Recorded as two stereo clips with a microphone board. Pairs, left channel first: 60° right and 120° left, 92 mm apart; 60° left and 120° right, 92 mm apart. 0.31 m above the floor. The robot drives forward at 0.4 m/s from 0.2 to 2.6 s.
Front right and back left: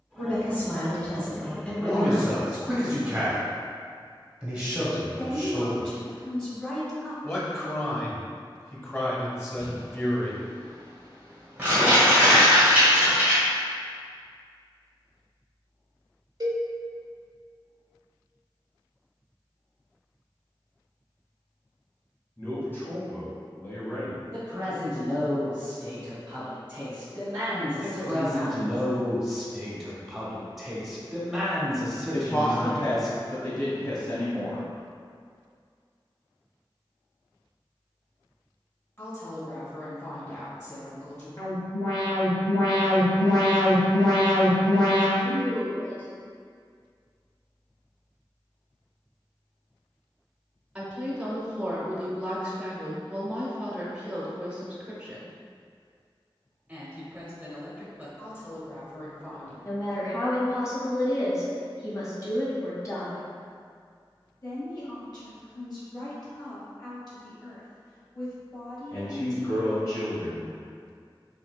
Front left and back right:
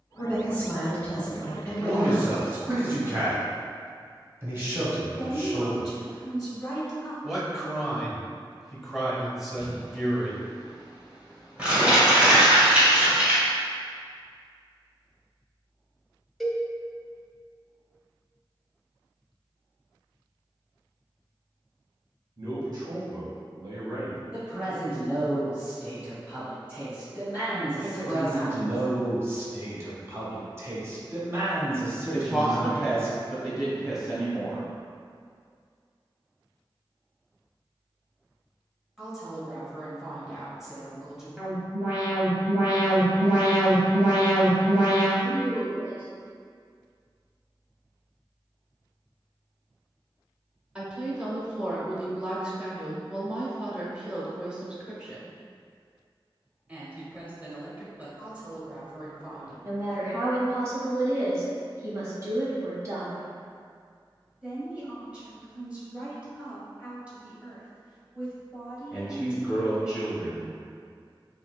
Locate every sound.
0.2 s a woman speaking: straight ahead, 1.9 m
1.8 s a man speaking: 160° right, 1.4 m; by 5.9 s 165° right, 1.6 m
5.2 s a woman speaking: 15° right, 1.1 m
7.2 s a man speaking: 35° right, 1.1 m
9.6 s crumpling: 175° left, 1.7 m
16.4 s a cowbell: 150° left, 0.6 m
22.4 s a man speaking: 115° right, 1.6 m
24.3 s a man speaking: 175° right, 1.6 m
27.8 s a man speaking: 155° right, 1.0 m
32.1 s a woman speaking: 35° right, 1.7 m
39.0 s a woman speaking: 35° right, 1.8 m
41.4 s an alarm: 50° right, 1.2 m
45.2 s a woman speaking: 90° right, 1.2 m
50.8 s a woman speaking: straight behind, 0.9 m
56.7 s a man speaking: straight behind, 1.0 m
58.2 s a woman speaking: 70° right, 1.1 m
59.6 s a woman speaking: 85° right, 1.3 m
64.4 s a woman speaking: 50° right, 1.5 m
68.9 s a man speaking: 40° right, 1.7 m